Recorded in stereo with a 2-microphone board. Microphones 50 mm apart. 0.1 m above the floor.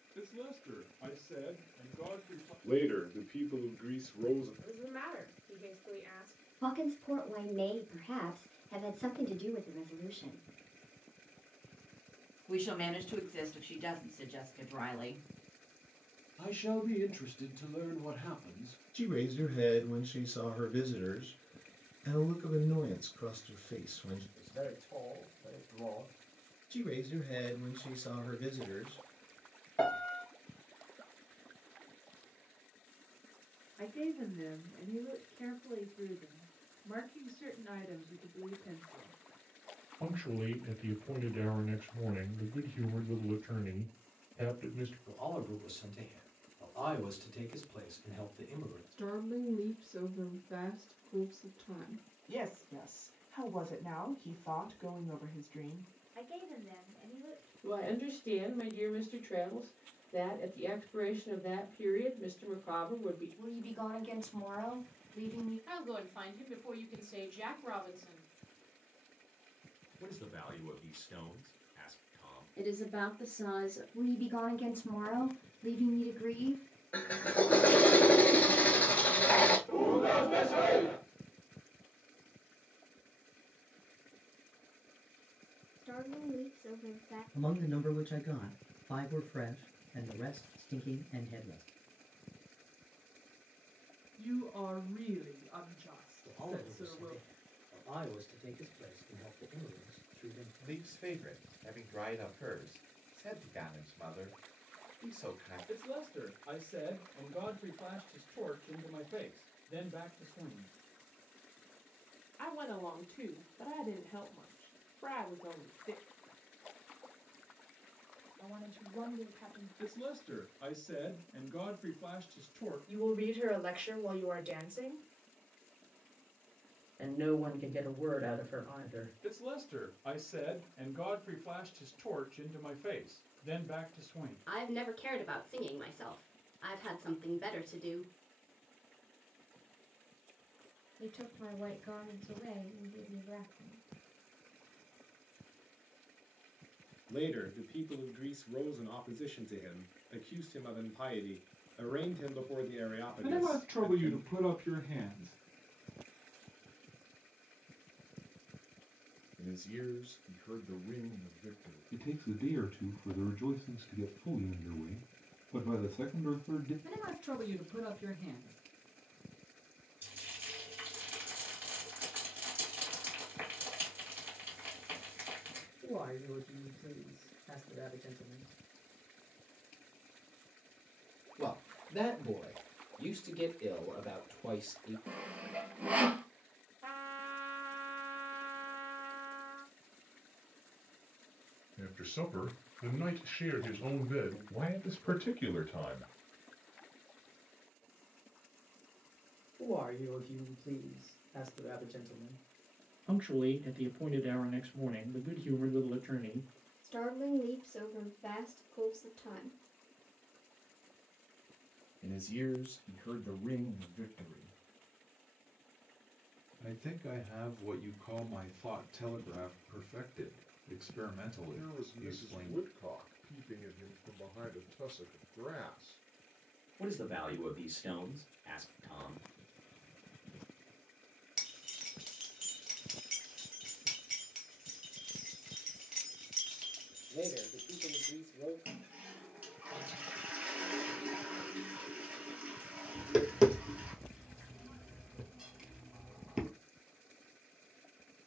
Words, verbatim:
It's Lester, I said, and Godfrey... Later, the people of Greece rose... What is the matter? He hastily asked. Hawkins' port wine may, perhaps, have had something to do with the resolution. We shall manage to exist if she doesn't, said Jessica dryly. I shall be interested to learn what happens. She raised her head when she saw her visitors, and a look of annoyance crossed her face when she... It's very tall, very broad. She raised her head when she saw her visitors. I gave him them, and he looked carefully through them, marking certain items with a blue pencil. Punctually, at the appointed hour next morning, the good-humored little attorney tapped at Mister Well, Oliver was sent to him, while I was to take his place and help the immigrants. Startling leaps over vast gulfs of time. Yes, yes. How was it now, he thought, going over his dream. I gave him them, and he looked... Do I understand, my dear Mister Traddles, that at the expiration of that period, Mister Micawber would be... Will you be gone again tomorrow, leaving me... I'll go and find him before you can say Jack Robinson. What is the value of these stones? Asked Tom. It is about the size of... Will you be gone again tomorrow, leaving me to grieve? Who goes this way? Startling leaps over the fact... Among the number which I got, five were fresh, and the rest stinking and headless. You are really unjust, well, said Sir Will. I was to take his place and help the immigrants through them. Leaf's favorite, having dried up hers, said to Galen's mother, Be so kind. It's Lester, I said, and Godfrey flashed his torch into my face, then back to Swain. I went along too, but I didn't help much, for I was only sick. I wanted to run to Captain... It's Lester, I said, and Godfrey flashed his torch. You will read her a lecture while you are dancing? And no one can get a word out of her either. It's Lester, I said, and Godfrey flashed his torch into my face, then back to Swain. I've never cared about singing myself. I've had something better to do. They took my white garments away and gave me black ones. Later, the people of Greece rose in opposition to him, accused him of impiety, arraigned him before the Areopagus. I never trouble you to put up your hands. In his ears, he heard the ring of victory. It takes a day or two for the rejoicings to get fully underway, but by the second or third day... I never trouble you to put up your hands. Who are you, if you please? Asked the rabbit gentleman. Well, that boy used to get ill about twice a... After supper, the knight shared his own bed. Why at this particular time? Who are you, if you please? Asked the rabbit gentleman. Punctually, at the appointed hour next morning, the good-humored little attorney... Startling leaps over vast gulfs of time. In his ears, he heard the ring of victory. I think I have what you call my thought telegraph perfected. Experimentally. There was Missus Woodcock peeping at him from behind a tussock of grass. What is the value of these stones? Asked Tom. Later, the people of Greece wrote...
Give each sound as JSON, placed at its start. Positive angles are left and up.
{"t": 0.1, "sound": "a man speaking", "side_deg": -20, "distance_m": 1.2}
{"t": 2.6, "sound": "a man speaking", "side_deg": 20, "distance_m": 1.5}
{"t": 4.6, "sound": "a woman speaking", "side_deg": -20, "distance_m": 1.4}
{"t": 6.6, "sound": "a woman speaking", "side_deg": 10, "distance_m": 1.6}
{"t": 12.5, "sound": "a woman speaking", "side_deg": 20, "distance_m": 2.5}
{"t": 16.4, "sound": "a man speaking", "side_deg": 40, "distance_m": 1.7}
{"t": 18.9, "sound": "a man speaking", "side_deg": 25, "distance_m": 1.2}
{"t": 24.3, "sound": "a man speaking", "side_deg": 0, "distance_m": 1.8}
{"t": 26.7, "sound": "a man speaking", "side_deg": 25, "distance_m": 1.1}
{"t": 29.8, "sound": "a piano", "side_deg": 30, "distance_m": 1.9}
{"t": 33.8, "sound": "a woman speaking", "side_deg": 15, "distance_m": 1.4}
{"t": 40.0, "sound": "a man speaking", "side_deg": -40, "distance_m": 2.0}
{"t": 45.1, "sound": "a man speaking", "side_deg": 15, "distance_m": 2.5}
{"t": 48.9, "sound": "a woman speaking", "side_deg": -15, "distance_m": 1.2}
{"t": 52.3, "sound": "a woman speaking", "side_deg": 30, "distance_m": 2.0}
{"t": 56.1, "sound": "a woman speaking", "side_deg": -25, "distance_m": 1.6}
{"t": 57.6, "sound": "a woman speaking", "side_deg": 35, "distance_m": 2.0}
{"t": 63.4, "sound": "a woman speaking", "side_deg": 15, "distance_m": 2.0}
{"t": 65.7, "sound": "a woman speaking", "side_deg": -20, "distance_m": 1.7}
{"t": 70.0, "sound": "a man speaking", "side_deg": 20, "distance_m": 1.1}
{"t": 72.6, "sound": "a woman speaking", "side_deg": 25, "distance_m": 1.5}
{"t": 73.9, "sound": "a woman speaking", "side_deg": 40, "distance_m": 2.0}
{"t": 76.9, "sound": "a drill", "side_deg": 35, "distance_m": 0.6}
{"t": 79.7, "sound": "a shout", "side_deg": 30, "distance_m": 2.0}
{"t": 85.8, "sound": "a woman speaking", "side_deg": -20, "distance_m": 1.1}
{"t": 87.3, "sound": "a man speaking", "side_deg": 25, "distance_m": 1.2}
{"t": 94.2, "sound": "a woman speaking", "side_deg": -25, "distance_m": 1.2}
{"t": 96.2, "sound": "a man speaking", "side_deg": -35, "distance_m": 1.7}
{"t": 100.6, "sound": "a man speaking", "side_deg": -25, "distance_m": 1.8}
{"t": 105.7, "sound": "a man speaking", "side_deg": -35, "distance_m": 1.5}
{"t": 112.4, "sound": "a woman speaking", "side_deg": 30, "distance_m": 1.5}
{"t": 118.4, "sound": "a woman speaking", "side_deg": -40, "distance_m": 2.0}
{"t": 119.8, "sound": "a man speaking", "side_deg": 5, "distance_m": 1.2}
{"t": 122.9, "sound": "a woman speaking", "side_deg": -30, "distance_m": 1.9}
{"t": 127.0, "sound": "a woman speaking", "side_deg": -40, "distance_m": 2.0}
{"t": 129.2, "sound": "a man speaking", "side_deg": -10, "distance_m": 1.5}
{"t": 134.5, "sound": "a woman speaking", "side_deg": 15, "distance_m": 1.1}
{"t": 141.0, "sound": "a woman speaking", "side_deg": 15, "distance_m": 1.4}
{"t": 147.1, "sound": "a man speaking", "side_deg": 10, "distance_m": 1.1}
{"t": 153.2, "sound": "a man speaking", "side_deg": -35, "distance_m": 1.6}
{"t": 159.4, "sound": "a man speaking", "side_deg": 15, "distance_m": 1.5}
{"t": 161.9, "sound": "a man speaking", "side_deg": 45, "distance_m": 2.5}
{"t": 166.8, "sound": "a man speaking", "side_deg": -25, "distance_m": 1.3}
{"t": 170.0, "sound": "frying", "side_deg": -45, "distance_m": 1.9}
{"t": 175.8, "sound": "a man speaking", "side_deg": -5, "distance_m": 1.4}
{"t": 181.4, "sound": "a man speaking", "side_deg": 15, "distance_m": 2.5}
{"t": 185.1, "sound": "sawing", "side_deg": -30, "distance_m": 0.5}
{"t": 186.8, "sound": "a trumpet", "side_deg": -70, "distance_m": 1.2}
{"t": 191.8, "sound": "a man speaking", "side_deg": 30, "distance_m": 1.5}
{"t": 194.5, "sound": "a man speaking", "side_deg": 30, "distance_m": 1.2}
{"t": 199.6, "sound": "a man speaking", "side_deg": 15, "distance_m": 2.0}
{"t": 203.1, "sound": "a man speaking", "side_deg": -30, "distance_m": 1.2}
{"t": 206.8, "sound": "a woman speaking", "side_deg": 15, "distance_m": 2.0}
{"t": 212.0, "sound": "a man speaking", "side_deg": 50, "distance_m": 2.0}
{"t": 216.6, "sound": "a man speaking", "side_deg": -20, "distance_m": 1.6}
{"t": 221.6, "sound": "a man speaking", "side_deg": 10, "distance_m": 1.2}
{"t": 226.8, "sound": "a man speaking", "side_deg": -45, "distance_m": 1.6}
{"t": 231.4, "sound": "keys jangling", "side_deg": -10, "distance_m": 1.5}
{"t": 237.1, "sound": "a man speaking", "side_deg": 25, "distance_m": 1.9}
{"t": 238.7, "sound": "a toilet flushing", "side_deg": -35, "distance_m": 0.8}
{"t": 242.9, "sound": "tapping", "side_deg": -15, "distance_m": 1.0}